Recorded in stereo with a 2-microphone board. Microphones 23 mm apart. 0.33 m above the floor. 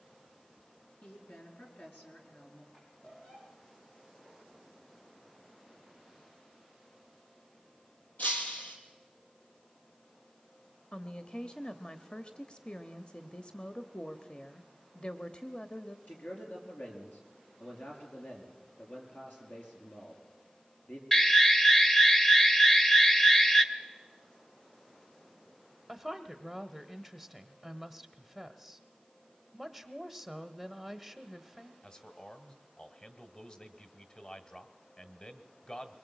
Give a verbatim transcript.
He had been a professor at Elmwood. On the occasion of my first experience in this mode of warfare, there were two other... She girded up her reins and went after the men that went past the base of the knoll. The... I find it rather interesting, I must confess. Much more so than I should have fancied. As for arms, I'll handle those they give me till I drop, and then, God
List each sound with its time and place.
1.0 s a woman speaking: 75° left (ahead or behind), 4.5 m
2.7 s a squeak: 85° left, 8.5 m
8.2 s breaking glass: 70° left (ahead or behind), 3 m
10.9 s a woman speaking: 35° left (ahead or behind), 1.0 m
16.1 s a man speaking: 80° left, 5 m
21.1 s an alarm: 15° left (ahead or behind), 1.1 m
25.9 s a woman speaking: centre (ahead or behind), 1.0 m
31.8 s a man speaking: 35° left (ahead or behind), 1.5 m